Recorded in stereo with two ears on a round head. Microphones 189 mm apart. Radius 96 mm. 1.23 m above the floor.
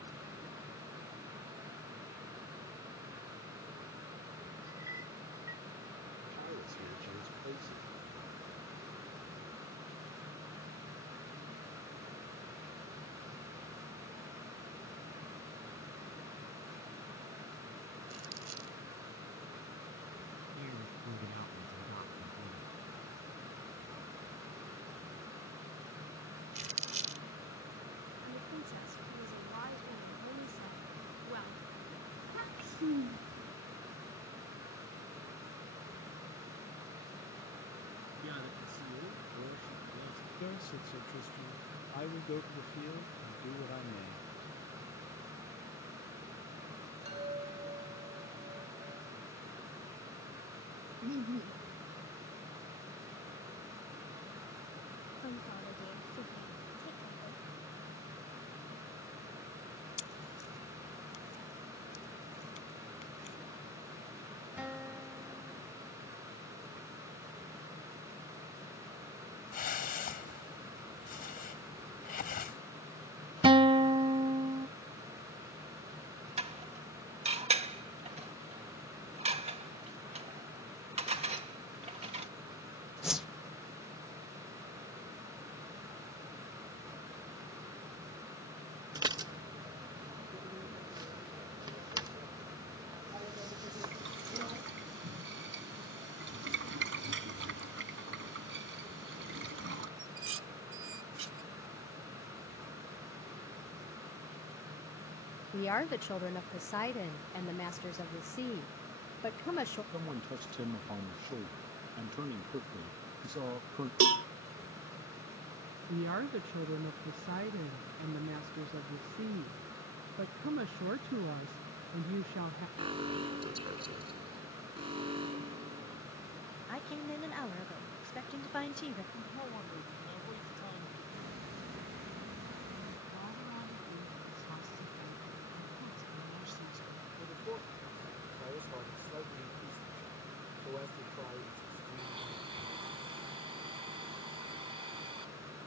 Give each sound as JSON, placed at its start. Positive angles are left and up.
{"t": 4.7, "sound": "a clink", "side_deg": -15}
{"t": 6.2, "sound": "a man speaking", "side_deg": -55}
{"t": 18.1, "sound": "crumpling", "side_deg": -85}
{"t": 20.6, "sound": "a man speaking", "side_deg": -60}
{"t": 26.6, "sound": "crumpling", "side_deg": -35}
{"t": 28.2, "sound": "a woman speaking", "side_deg": -65}
{"t": 32.2, "sound": "a child speaking", "side_deg": -75}
{"t": 38.2, "sound": "a man speaking", "side_deg": -55}
{"t": 40.4, "sound": "a man speaking", "side_deg": 45}
{"t": 47.0, "sound": "a chime", "side_deg": -30}
{"t": 51.0, "sound": "laughter", "side_deg": -45}
{"t": 55.2, "sound": "a woman speaking", "side_deg": 35}
{"t": 60.0, "sound": "a pop", "side_deg": 30}
{"t": 64.6, "sound": "a guitar", "side_deg": -5}
{"t": 69.5, "sound": "a whoosh", "side_deg": 45}
{"t": 73.4, "sound": "a guitar", "side_deg": -25}
{"t": 76.4, "sound": "dishes clattering", "side_deg": -30}
{"t": 83.0, "sound": "a whoosh", "side_deg": -5}
{"t": 89.0, "sound": "dishes clattering", "side_deg": -20}
{"t": 93.9, "sound": "boiling", "side_deg": -65}
{"t": 100.0, "sound": "dishes clattering", "side_deg": -60}
{"t": 105.5, "sound": "a woman speaking", "side_deg": 15}
{"t": 109.9, "sound": "a man speaking", "side_deg": -20}
{"t": 114.0, "sound": "a cowbell", "side_deg": -70}
{"t": 115.9, "sound": "a woman speaking", "side_deg": -60}
{"t": 122.8, "sound": "an alarm", "side_deg": -25}
{"t": 126.7, "sound": "a woman speaking", "side_deg": 5}
{"t": 129.1, "sound": "a man speaking", "side_deg": 25}
{"t": 131.1, "sound": "a hiss", "side_deg": -50}
{"t": 133.1, "sound": "a woman speaking", "side_deg": -85}
{"t": 137.2, "sound": "a man speaking", "side_deg": -10}
{"t": 142.0, "sound": "a blender", "side_deg": -25}